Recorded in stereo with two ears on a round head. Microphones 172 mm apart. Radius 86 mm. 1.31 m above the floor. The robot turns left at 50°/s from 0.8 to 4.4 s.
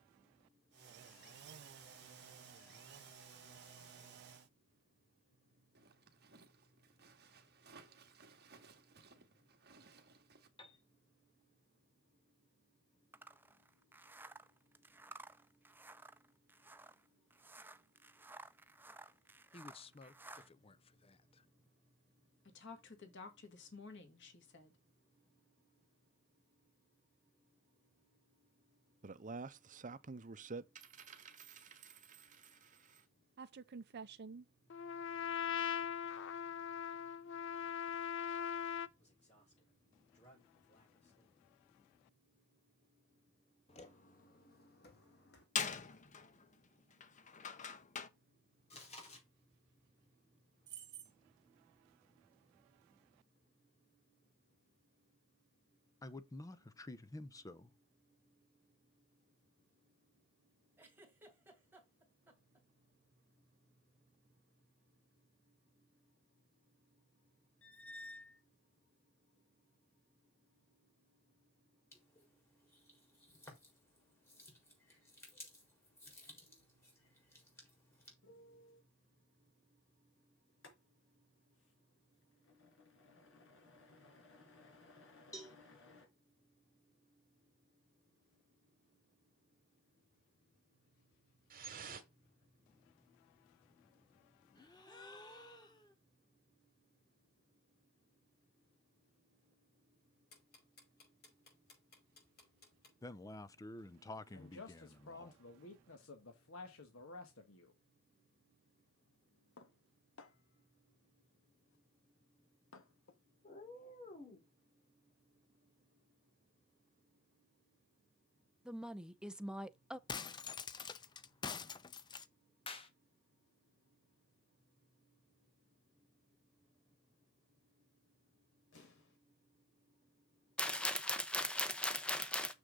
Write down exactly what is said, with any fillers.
He would smoke if it weren't for that. I talked with the doctor this morning, she said. But at last the saplings were set. After confession, was exhausted, drugged with lack of sleep. I would not have treated him so. Then laughter and talking I'm began. Just as prone to the weakness of the flesh as the rest of you. The money is my up.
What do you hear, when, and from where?
5.8 s a zipper: 55° right (ahead or behind), 1.4 m
10.6 s a piano: 25° left (ahead or behind), 2.5 m
13.1 s a zipper: 10° right (ahead or behind), 0.5 m
19.5 s a man speaking: 30° left (ahead or behind), 0.7 m
22.4 s a woman speaking: 60° left (ahead or behind), 2 m
29.0 s a man speaking: 40° right (ahead or behind), 0.6 m
30.8 s a dropped coin: 40° right (ahead or behind), 1.5 m
33.4 s a woman speaking: 55° right (ahead or behind), 0.5 m
34.7 s a trumpet: 65° left (ahead or behind), 0.6 m
39.0 s a man speaking: 30° left (ahead or behind), 5 m
43.7 s footsteps: 30° left (ahead or behind), 1.6 m; by 45.5 s 55° left (ahead or behind), 3.5 m
45.5 s a door slam: 35° left (ahead or behind), 1.0 m
48.7 s chewing: 35° left (ahead or behind), 3.5 m
50.7 s keys jangling: 55° right (ahead or behind), 1.2 m
56.0 s a man speaking: 15° left (ahead or behind), 0.9 m
60.8 s a giggle: 10° right (ahead or behind), 2.5 m
67.6 s a squeak: 5° left (ahead or behind), 0.5 m
71.9 s crushing: 15° left (ahead or behind), 4 m
78.2 s a piano: 65° left (ahead or behind), 1.3 m
80.6 s boiling: 65° left (ahead or behind), 4 m
85.3 s a cowbell: 15° left (ahead or behind), 4 m
91.5 s dripping: 45° right (ahead or behind), 1.6 m
94.5 s a gasp: 20° left (ahead or behind), 1.4 m
100.3 s ticking: 50° left (ahead or behind), 5.5 m
103.0 s a man speaking: 15° left (ahead or behind), 0.6 m
104.3 s a man speaking: 75° left (ahead or behind), 1.4 m
109.6 s dishes clattering: 65° left (ahead or behind), 1.2 m
113.4 s a cat meowing: 35° left (ahead or behind), 2.5 m
118.7 s a woman speaking: 5° right (ahead or behind), 0.6 m
120.1 s breaking glass: 20° left (ahead or behind), 0.5 m
122.7 s a clap: 25° left (ahead or behind), 1.3 m
128.7 s an explosion: 65° left (ahead or behind), 3.5 m
130.6 s a rattle: 5° left (ahead or behind), 0.9 m